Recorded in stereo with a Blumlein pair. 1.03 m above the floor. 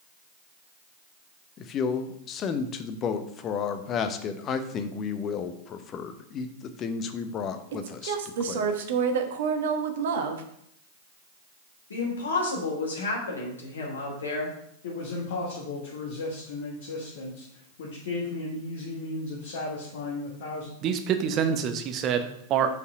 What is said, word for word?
If you'll send to the boat for our basket, I think we will prefer to eat the things we brought with us. It's just the sort of story that Coronel would love. The impossible was happening to him out there. It was impossible to resist an existence which gave me an easy means of satisfying the thousand. These pithy sentences, he said, are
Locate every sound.
1.6 s a man speaking: 30° left, 0.8 m
7.7 s a woman speaking: 55° right, 1.0 m
11.9 s a woman speaking: 70° left, 2.5 m
14.8 s a man speaking: 55° left, 1.6 m
20.8 s a man speaking: 35° right, 0.9 m